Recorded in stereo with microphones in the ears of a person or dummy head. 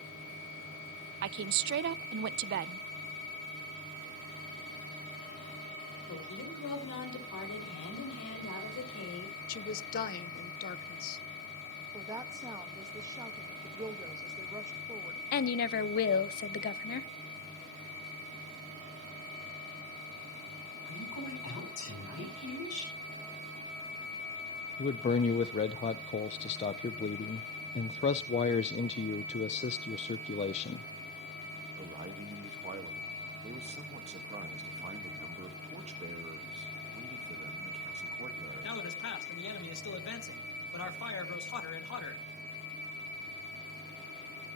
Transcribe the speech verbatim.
I came straight up and went to bed. The little girl nun departed hand in hand out of the cave. She was dying in darkness. For that sound was the shouting of the Drilgoes as they rushed forward. And you never will, said the governor. Are you going out tonight, Hamish? He would burn you with red-hot coals to stop your bleeding, and thrust wires into you to assist your circulation. Arriving in the twilight, they were somewhat surprised to find a number of torchbearers waiting for them in the castle courtyard. Now it has passed, and the enemy is still advancing, but our fire grows hotter and hotter.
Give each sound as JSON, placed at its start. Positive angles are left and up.
{"t": 1.2, "sound": "a woman speaking", "side_deg": -60, "distance_m": 0.6}
{"t": 6.1, "sound": "a woman speaking", "side_deg": 75, "distance_m": 5.0}
{"t": 9.5, "sound": "a woman speaking", "side_deg": 50, "distance_m": 1.0}
{"t": 11.9, "sound": "a woman speaking", "side_deg": -15, "distance_m": 1.4}
{"t": 15.3, "sound": "a woman speaking", "side_deg": 55, "distance_m": 0.9}
{"t": 20.9, "sound": "a woman speaking", "side_deg": 80, "distance_m": 8.0}
{"t": 24.8, "sound": "a man speaking", "side_deg": 35, "distance_m": 0.6}
{"t": 31.8, "sound": "a man speaking", "side_deg": -35, "distance_m": 1.5}
{"t": 38.6, "sound": "a man speaking", "side_deg": 65, "distance_m": 2.0}